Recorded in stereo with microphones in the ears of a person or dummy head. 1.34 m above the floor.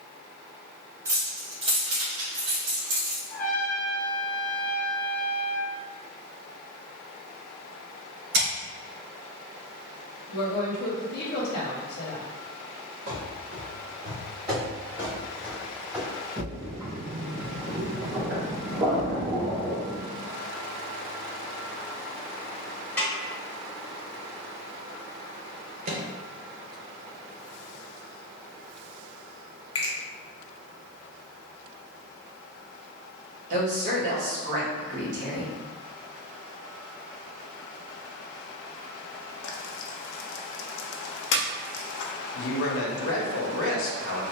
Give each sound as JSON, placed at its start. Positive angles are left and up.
{"t": 1.1, "sound": "keys jangling", "side_deg": -15, "distance_m": 1.5}
{"t": 3.3, "sound": "a trumpet", "side_deg": 5, "distance_m": 1.3}
{"t": 8.3, "sound": "scissors", "side_deg": -60, "distance_m": 1.8}
{"t": 10.3, "sound": "a woman speaking", "side_deg": 60, "distance_m": 1.1}
{"t": 13.1, "sound": "running footsteps", "side_deg": -30, "distance_m": 1.5}
{"t": 16.4, "sound": "a splash", "side_deg": -20, "distance_m": 0.8}
{"t": 23.0, "sound": "a snare drum", "side_deg": 5, "distance_m": 1.4}
{"t": 25.9, "sound": "a microwave", "side_deg": -40, "distance_m": 0.6}
{"t": 29.8, "sound": "a finger snap", "side_deg": 30, "distance_m": 0.9}
{"t": 33.5, "sound": "a woman speaking", "side_deg": -45, "distance_m": 1.8}
{"t": 39.4, "sound": "frying", "side_deg": 70, "distance_m": 0.7}
{"t": 42.4, "sound": "a man speaking", "side_deg": 70, "distance_m": 1.0}